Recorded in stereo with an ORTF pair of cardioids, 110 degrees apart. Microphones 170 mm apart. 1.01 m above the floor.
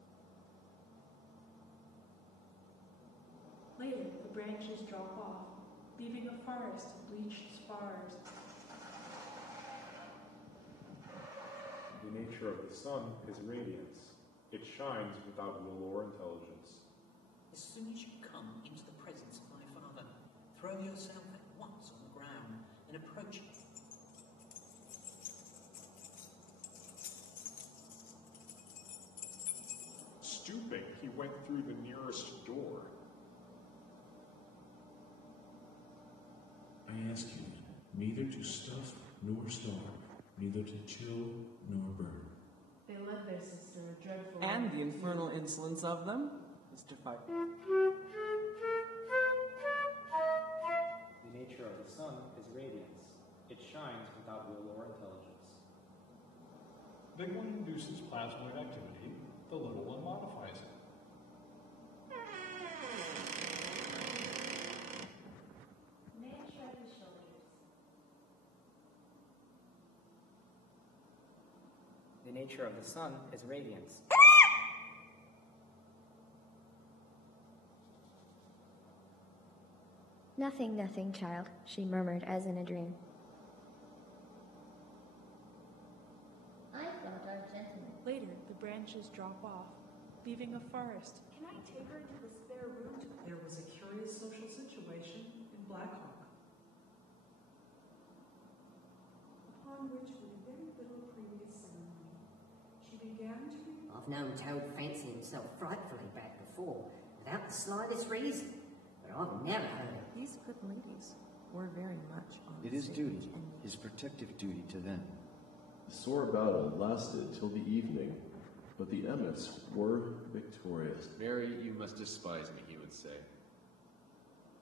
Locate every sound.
3.8 s a woman speaking: 15° left, 7.5 m
8.2 s sawing: 20° right, 2.5 m
12.0 s a man speaking: 25° left, 1.2 m
17.5 s a man speaking: 35° left, 2.5 m
23.5 s keys jangling: 55° left, 1.3 m
30.2 s a man speaking: 50° left, 1.7 m
36.9 s a man speaking: 45° left, 4 m
42.9 s a woman speaking: 55° right, 1.4 m
44.4 s a woman speaking: 25° right, 1.0 m
47.3 s a flute: 5° left, 1.1 m
51.2 s a man speaking: 5° left, 1.8 m
57.1 s a man speaking: 45° left, 3 m
62.1 s a squeak: 45° right, 0.8 m
66.1 s a woman speaking: 5° left, 5.5 m
72.2 s a man speaking: 10° left, 1.4 m
74.1 s a baby crying: 15° left, 0.6 m
80.4 s a woman speaking: 5° left, 0.7 m
86.7 s a woman speaking: 40° right, 1.6 m
88.0 s a woman speaking: 65° right, 0.8 m
91.3 s a woman speaking: 10° right, 2.5 m
93.2 s a woman speaking: 10° right, 7 m
99.5 s a woman speaking: 5° right, 3 m
103.9 s a man speaking: 20° right, 2.5 m
110.1 s a woman speaking: 20° right, 0.9 m
112.6 s a man speaking: 10° right, 1.2 m
115.9 s a man speaking: 60° left, 1.1 m
121.2 s a man speaking: 35° right, 1.2 m